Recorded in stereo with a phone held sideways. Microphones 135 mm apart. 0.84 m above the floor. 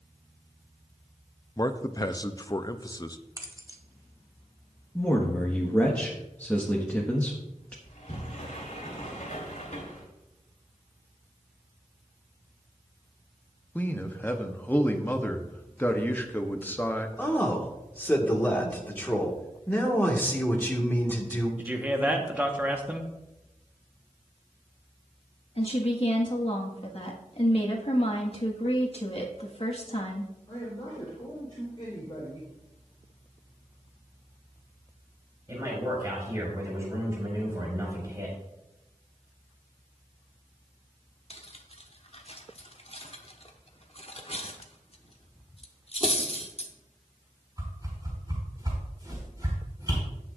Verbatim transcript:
Mark the passage for emphasis. "Mortimer, you wretch," says Lady Tippins. "Queen of Heaven, Holy Mother," Dariushka would sigh. "Oh," said the lad to the troll. "Now I see what you mean to do." "Did you hear that?" the doctor asked them. And she began to long for that, and made up her mind to agree to it the first time. "I am not at home to anybody." "It might work out here where there was room to maneuver and nothing to hit."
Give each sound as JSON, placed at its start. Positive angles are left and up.
{"t": 1.6, "sound": "a man speaking", "side_deg": 30, "distance_m": 0.5}
{"t": 3.4, "sound": "keys jangling", "side_deg": -25, "distance_m": 1.2}
{"t": 5.0, "sound": "a man speaking", "side_deg": 10, "distance_m": 1.2}
{"t": 7.8, "sound": "a sliding door", "side_deg": 70, "distance_m": 3.0}
{"t": 13.8, "sound": "a man speaking", "side_deg": 15, "distance_m": 0.8}
{"t": 17.2, "sound": "a man speaking", "side_deg": 15, "distance_m": 1.7}
{"t": 21.6, "sound": "a man speaking", "side_deg": -10, "distance_m": 1.1}
{"t": 25.6, "sound": "a woman speaking", "side_deg": 45, "distance_m": 1.5}
{"t": 30.5, "sound": "a man speaking", "side_deg": 30, "distance_m": 3.0}
{"t": 35.5, "sound": "a man speaking", "side_deg": -25, "distance_m": 5.0}
{"t": 41.3, "sound": "cutlery clinking", "side_deg": 50, "distance_m": 1.0}
{"t": 47.6, "sound": "a whoosh", "side_deg": -25, "distance_m": 4.5}